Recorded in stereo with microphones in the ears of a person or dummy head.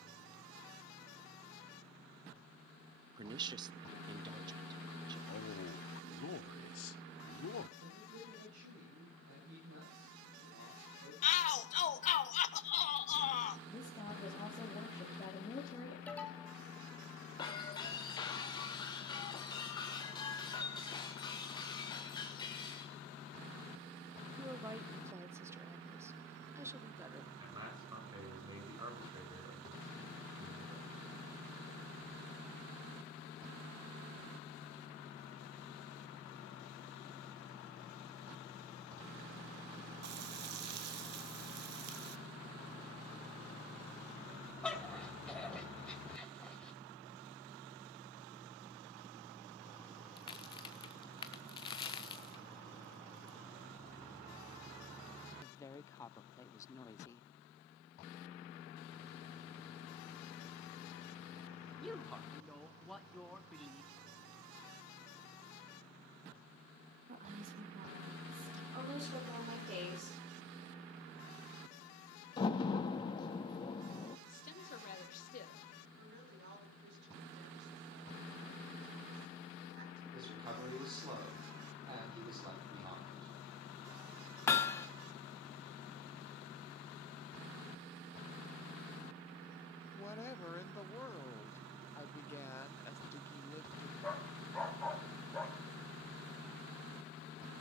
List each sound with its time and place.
3.2 s a woman speaking: 25° right (ahead or behind), 0.6 m
5.3 s a man speaking: 85° left, 0.9 m
7.8 s a man speaking: 80° right, 8 m
11.2 s a shout: 45° left (ahead or behind), 1.4 m
13.7 s a woman speaking: 25° left (ahead or behind), 3 m
16.1 s an alarm: 10° left (ahead or behind), 2 m
17.4 s breaking glass: 25° left (ahead or behind), 1.0 m
24.4 s a woman speaking: 15° right (ahead or behind), 1.2 m
27.4 s a man speaking: 25° right (ahead or behind), 9.5 m
40.0 s frying: 60° right (ahead or behind), 0.9 m
44.6 s a dog barking: 5° left (ahead or behind), 3.5 m
50.2 s a crack: 30° left (ahead or behind), 1.1 m
55.4 s a woman speaking: 15° left (ahead or behind), 0.5 m
61.8 s a man speaking: centre (ahead or behind), 1.1 m
67.1 s a woman speaking: 40° right (ahead or behind), 2.5 m
68.7 s a woman speaking: 40° right (ahead or behind), 6 m
72.4 s a door slam: 25° left (ahead or behind), 1.5 m
74.3 s a woman speaking: 50° left (ahead or behind), 2.5 m
76.0 s a woman speaking: 65° right (ahead or behind), 7.5 m
80.1 s a man speaking: 25° right (ahead or behind), 6 m
84.5 s hammering: 15° left (ahead or behind), 0.9 m
90.0 s a woman speaking: 15° left (ahead or behind), 0.5 m
94.0 s a dog barking: centre (ahead or behind), 1.4 m